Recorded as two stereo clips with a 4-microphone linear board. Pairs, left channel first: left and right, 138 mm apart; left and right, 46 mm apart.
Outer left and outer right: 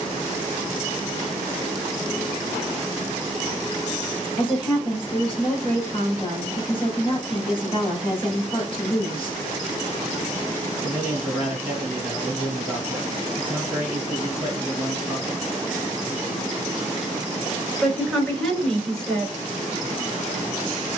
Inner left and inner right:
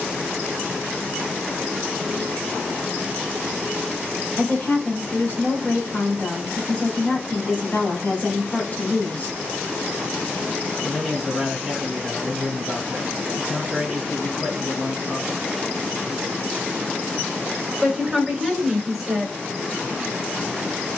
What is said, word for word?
As it happens, there is no great countdown because I do not think Isabella has any part to lose. The minions are rather heavy, you know, we're doing about that. It's not very easy to quit and get one spot. But you comprehend me, he said.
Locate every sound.
4.4 s a woman speaking: 40° left (ahead or behind), 1.7 m
10.8 s a man speaking: 20° right (ahead or behind), 1.6 m
17.8 s a woman speaking: 5° left (ahead or behind), 1.4 m